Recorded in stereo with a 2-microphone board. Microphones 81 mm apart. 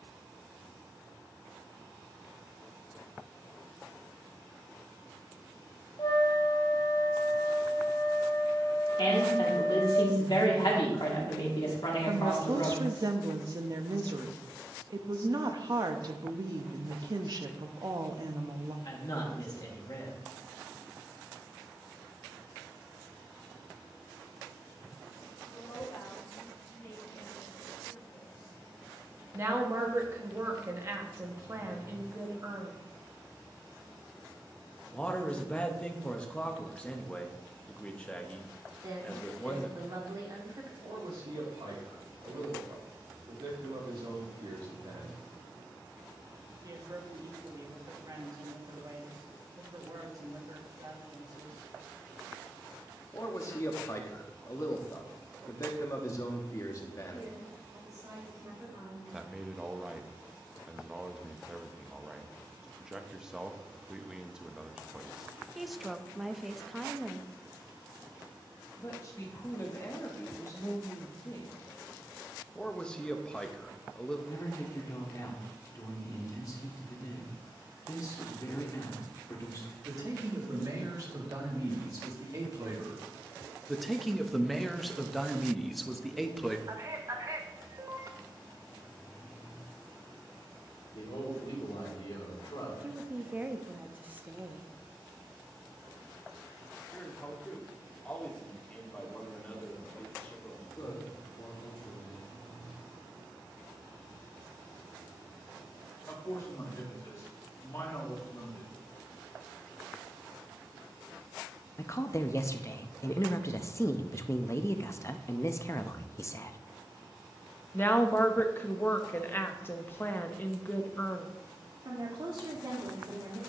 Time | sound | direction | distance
6.0 | a flute | 50° left (ahead or behind) | 0.9 m
9.0 | a woman speaking | 65° left (ahead or behind) | 2 m
12.1 | a woman speaking | 50° right (ahead or behind) | 0.7 m
18.9 | a man speaking | 50° left (ahead or behind) | 1.5 m
25.5 | a woman speaking | 45° left (ahead or behind) | 1.7 m
29.3 | a woman speaking | 35° right (ahead or behind) | 1.3 m
34.9 | a man speaking | 15° left (ahead or behind) | 0.9 m
38.8 | a woman speaking | 50° right (ahead or behind) | 1.9 m
40.8 | a man speaking | 75° right (ahead or behind) | 4.5 m
46.6 | a man speaking | 45° right (ahead or behind) | 1.5 m
53.1 | a man speaking | 40° left (ahead or behind) | 1.1 m
57.1 | a woman speaking | 45° right (ahead or behind) | 4 m
59.1 | a man speaking | 5° right (ahead or behind) | 0.6 m
65.5 | a woman speaking | centre (ahead or behind) | 0.5 m
68.8 | a woman speaking | 40° left (ahead or behind) | 0.8 m
72.5 | a man speaking | 10° left (ahead or behind) | 0.7 m
74.3 | a man speaking | 40° left (ahead or behind) | 1.6 m
79.8 | a man speaking | 45° right (ahead or behind) | 2.0 m
83.7 | a man speaking | centre (ahead or behind) | 0.6 m
86.7 | a man speaking | 40° right (ahead or behind) | 0.7 m
90.9 | a man speaking | 75° left (ahead or behind) | 2.5 m
92.8 | a woman speaking | 20° right (ahead or behind) | 0.7 m
96.9 | a man speaking | 20° left (ahead or behind) | 1.6 m
100.8 | a man speaking | 55° left (ahead or behind) | 1.8 m
106.1 | a man speaking | 40° left (ahead or behind) | 2 m
111.8 | a woman speaking | 35° left (ahead or behind) | 0.5 m
117.7 | a woman speaking | 25° left (ahead or behind) | 0.6 m
121.8 | a woman speaking | 60° right (ahead or behind) | 1.4 m